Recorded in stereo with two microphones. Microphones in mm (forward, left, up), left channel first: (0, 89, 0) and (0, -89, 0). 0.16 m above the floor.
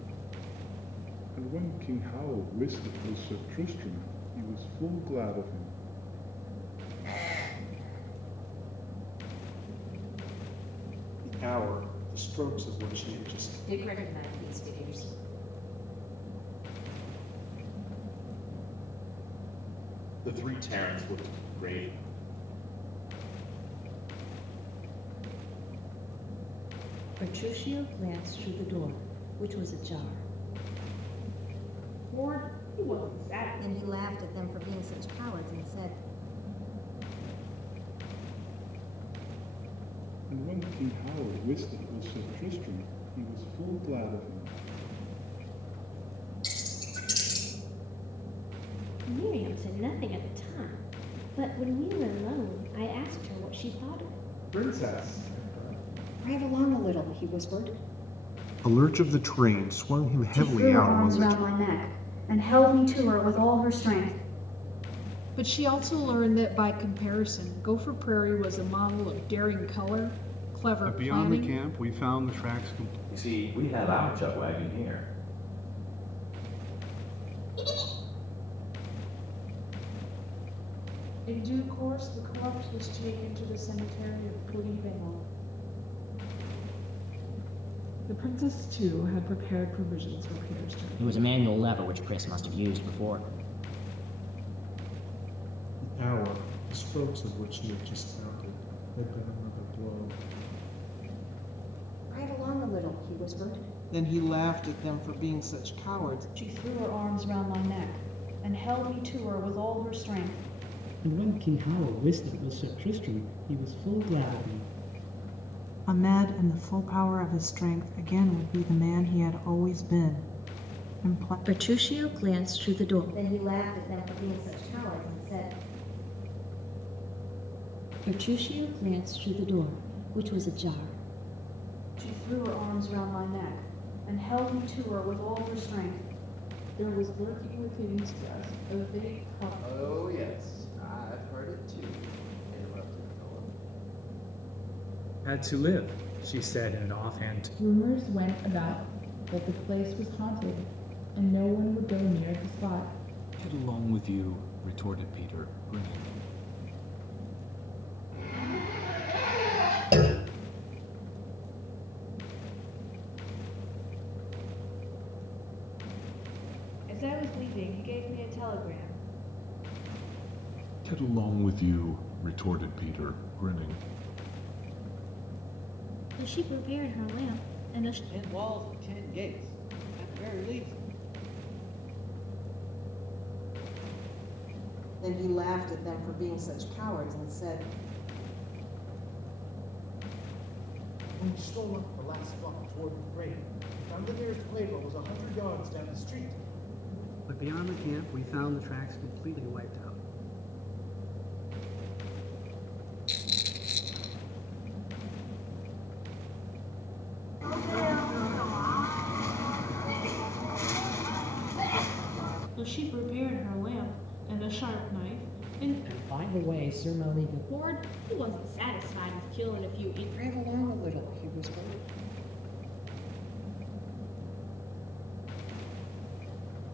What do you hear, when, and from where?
1.4 s a man speaking: 10° right (ahead or behind), 2.5 m
7.0 s a squeak: 75° left (ahead or behind), 6 m
11.2 s a man speaking: 10° left (ahead or behind), 5 m
13.7 s a woman speaking: 65° left (ahead or behind), 7.5 m
20.2 s a man speaking: 55° left (ahead or behind), 6.5 m
27.2 s a woman speaking: 15° left (ahead or behind), 3 m
32.1 s a woman speaking: 65° left (ahead or behind), 3.5 m
33.6 s a woman speaking: 25° right (ahead or behind), 1.8 m
40.3 s a man speaking: 50° right (ahead or behind), 2.5 m
46.4 s keys jangling: 25° left (ahead or behind), 4 m
49.1 s a woman speaking: 10° left (ahead or behind), 4 m
54.5 s a man speaking: 70° left (ahead or behind), 3.5 m
56.2 s a woman speaking: 45° left (ahead or behind), 4 m
58.6 s a man speaking: 15° left (ahead or behind), 1.1 m
60.3 s a woman speaking: 75° left (ahead or behind), 7.5 m
65.4 s a woman speaking: 30° left (ahead or behind), 1.3 m
70.8 s a man speaking: 5° right (ahead or behind), 1.0 m
73.1 s a man speaking: 35° left (ahead or behind), 7.5 m
77.6 s a giggle: 75° left (ahead or behind), 6.5 m
81.3 s a woman speaking: 75° left (ahead or behind), 7.5 m
88.1 s a woman speaking: 15° left (ahead or behind), 1.9 m
91.0 s a man speaking: 30° right (ahead or behind), 1.5 m
95.8 s a man speaking: 35° left (ahead or behind), 5 m
102.1 s a woman speaking: 65° left (ahead or behind), 5.5 m
103.9 s a woman speaking: 35° left (ahead or behind), 1.9 m
106.4 s a woman speaking: 5° right (ahead or behind), 4 m
111.0 s a man speaking: 45° right (ahead or behind), 2.5 m
115.9 s a woman speaking: 15° left (ahead or behind), 1.1 m
121.5 s a woman speaking: centre (ahead or behind), 1.7 m
123.1 s a woman speaking: 80° left, 9 m
128.1 s a woman speaking: 45° right (ahead or behind), 1.6 m
132.0 s a woman speaking: 30° left (ahead or behind), 8 m
136.8 s a woman speaking: 45° left (ahead or behind), 7 m
139.6 s a woman speaking: 20° left (ahead or behind), 7 m
145.2 s a man speaking: 20° left (ahead or behind), 1.7 m
147.6 s a woman speaking: 25° left (ahead or behind), 2.5 m
153.4 s a man speaking: 35° left (ahead or behind), 1.2 m
158.1 s a zipper: 60° left (ahead or behind), 10 m
159.9 s a clunk: 70° right (ahead or behind), 2.5 m
166.9 s a woman speaking: 50° left (ahead or behind), 4.5 m
170.8 s a man speaking: 30° left (ahead or behind), 1.5 m
176.2 s a woman speaking: 45° left (ahead or behind), 1.7 m
178.1 s a man speaking: 5° right (ahead or behind), 3 m
185.0 s a woman speaking: 20° left (ahead or behind), 7.5 m
191.2 s a man speaking: 45° left (ahead or behind), 5 m
197.3 s a man speaking: 15° left (ahead or behind), 1.5 m
203.1 s a rattle: 65° left (ahead or behind), 0.5 m
207.4 s a sneeze: 15° left (ahead or behind), 1.0 m
212.6 s a woman speaking: 5° left (ahead or behind), 5.5 m
215.8 s a man speaking: 5° left (ahead or behind), 3 m
217.5 s a woman speaking: 40° left (ahead or behind), 2.5 m
220.1 s a woman speaking: 65° right (ahead or behind), 3 m